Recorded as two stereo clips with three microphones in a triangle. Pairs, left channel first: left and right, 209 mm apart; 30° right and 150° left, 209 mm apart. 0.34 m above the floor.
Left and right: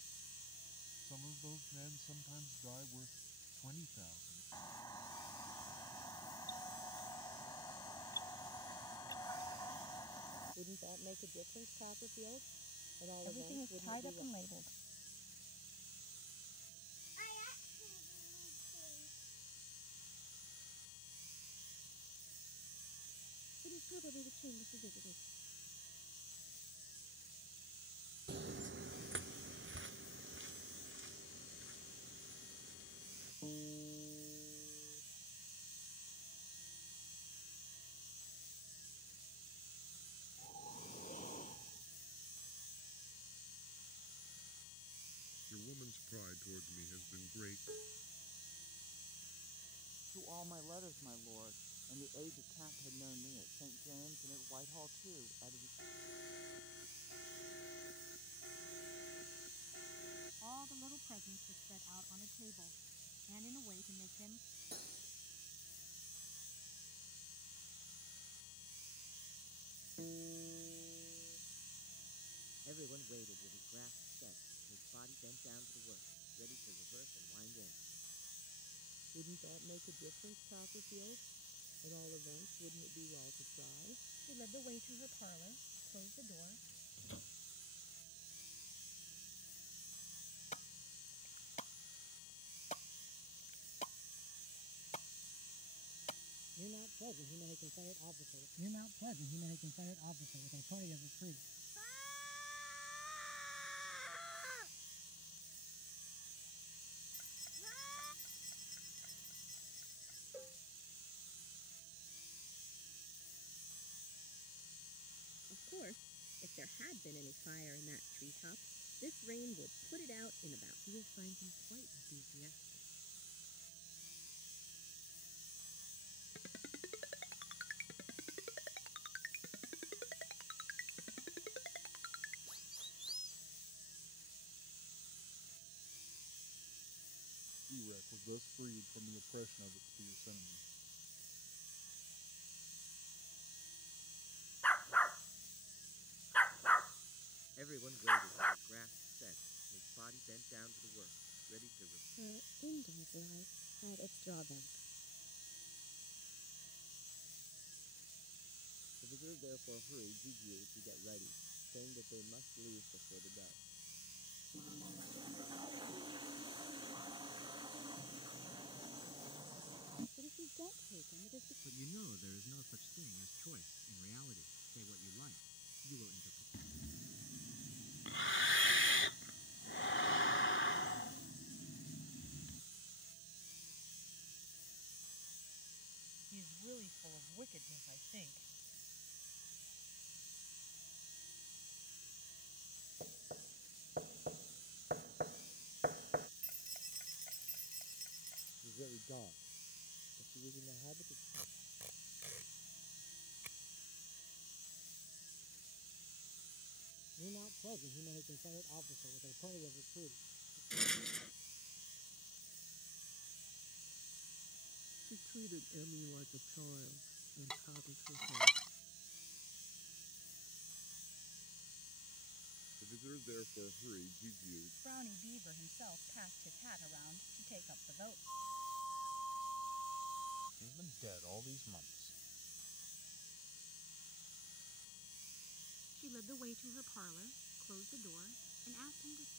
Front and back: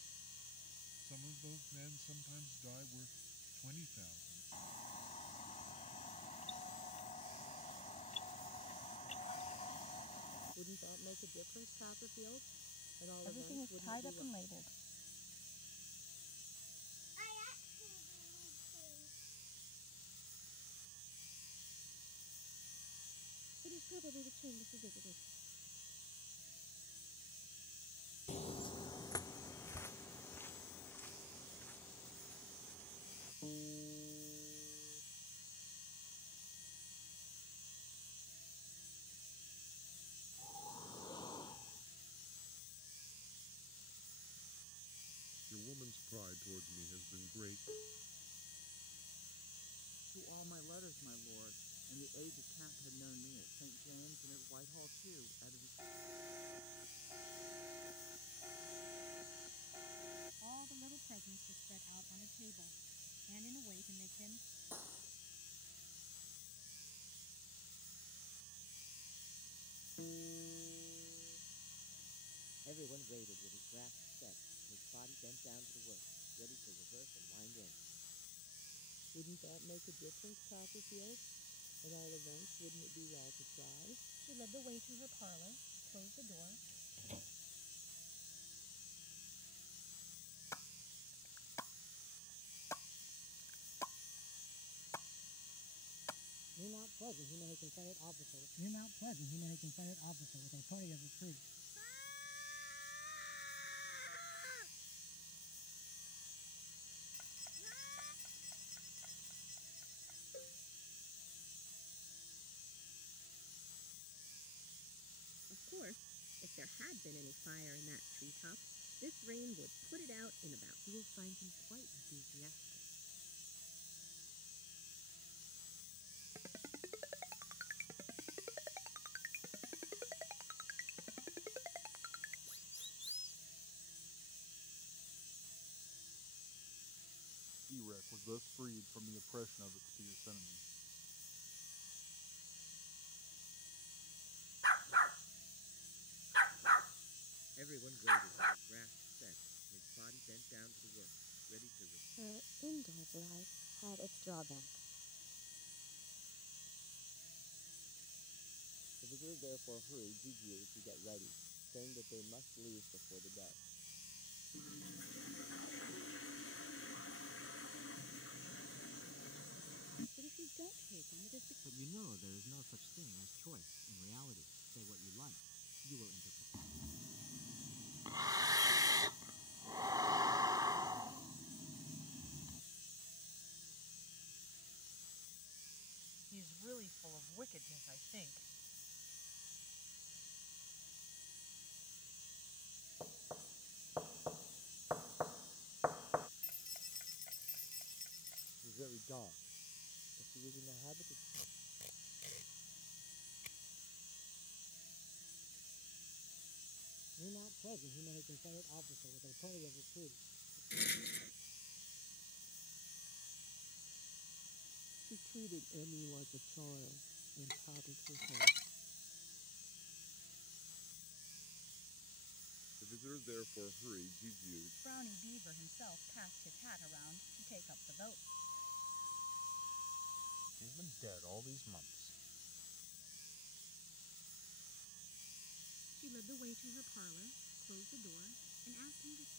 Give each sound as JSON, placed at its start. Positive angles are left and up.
{"t": 1.0, "sound": "a man speaking", "azimuth_deg": 155}
{"t": 4.5, "sound": "a doorbell", "azimuth_deg": 20}
{"t": 10.6, "sound": "a woman speaking", "azimuth_deg": -40}
{"t": 13.2, "sound": "a woman speaking", "azimuth_deg": 30}
{"t": 17.2, "sound": "a child speaking", "azimuth_deg": 115}
{"t": 23.6, "sound": "a woman speaking", "azimuth_deg": 110}
{"t": 28.3, "sound": "footsteps", "azimuth_deg": -75}
{"t": 33.4, "sound": "a guitar", "azimuth_deg": 30}
{"t": 40.4, "sound": "a whoosh", "azimuth_deg": 40}
{"t": 45.5, "sound": "a man speaking", "azimuth_deg": 85}
{"t": 47.7, "sound": "dishes clattering", "azimuth_deg": -90}
{"t": 50.1, "sound": "a woman speaking", "azimuth_deg": -20}
{"t": 55.8, "sound": "a buzzer", "azimuth_deg": 70}
{"t": 60.4, "sound": "a woman speaking", "azimuth_deg": -165}
{"t": 64.7, "sound": "cutlery clinking", "azimuth_deg": -130}
{"t": 70.0, "sound": "a guitar", "azimuth_deg": -50}
{"t": 72.7, "sound": "a man speaking", "azimuth_deg": -80}
{"t": 79.1, "sound": "a woman speaking", "azimuth_deg": -70}
{"t": 84.2, "sound": "a woman speaking", "azimuth_deg": 105}
{"t": 86.7, "sound": "a microwave", "azimuth_deg": 95}
{"t": 90.5, "sound": "a pop", "azimuth_deg": 45}
{"t": 96.6, "sound": "a man speaking", "azimuth_deg": -140}
{"t": 98.6, "sound": "a man speaking", "azimuth_deg": -60}
{"t": 101.8, "sound": "a shout", "azimuth_deg": 0}
{"t": 107.1, "sound": "keys jangling", "azimuth_deg": 65}
{"t": 110.3, "sound": "a cowbell", "azimuth_deg": -10}
{"t": 115.5, "sound": "a woman speaking", "azimuth_deg": 130}
{"t": 120.9, "sound": "a woman speaking", "azimuth_deg": 50}
{"t": 126.3, "sound": "a ringtone", "azimuth_deg": 75}
{"t": 132.5, "sound": "a siren", "azimuth_deg": -5}
{"t": 137.7, "sound": "a man speaking", "azimuth_deg": -130}
{"t": 144.6, "sound": "a dog barking", "azimuth_deg": 170}
{"t": 147.6, "sound": "a man speaking", "azimuth_deg": 5}
{"t": 152.2, "sound": "a woman speaking", "azimuth_deg": 55}
{"t": 159.0, "sound": "a man speaking", "azimuth_deg": -95}
{"t": 164.5, "sound": "a toilet flushing", "azimuth_deg": -20}
{"t": 170.2, "sound": "a woman speaking", "azimuth_deg": -165}
{"t": 171.6, "sound": "a man speaking", "azimuth_deg": 90}
{"t": 176.5, "sound": "breathing", "azimuth_deg": 80}
{"t": 186.3, "sound": "a woman speaking", "azimuth_deg": -125}
{"t": 193.0, "sound": "knocking", "azimuth_deg": -130}
{"t": 196.4, "sound": "keys jangling", "azimuth_deg": -60}
{"t": 198.6, "sound": "a man speaking", "azimuth_deg": 45}
{"t": 201.3, "sound": "tape being pulled", "azimuth_deg": -15}
{"t": 207.2, "sound": "a man speaking", "azimuth_deg": 25}
{"t": 210.7, "sound": "a rattle", "azimuth_deg": 5}
{"t": 215.0, "sound": "a woman speaking", "azimuth_deg": -90}
{"t": 217.5, "sound": "dishes clattering", "azimuth_deg": 5}
{"t": 222.8, "sound": "a man speaking", "azimuth_deg": 60}
{"t": 224.8, "sound": "a woman speaking", "azimuth_deg": -55}
{"t": 228.3, "sound": "a flute", "azimuth_deg": 0}
{"t": 230.6, "sound": "a man speaking", "azimuth_deg": -150}
{"t": 235.9, "sound": "a woman speaking", "azimuth_deg": -175}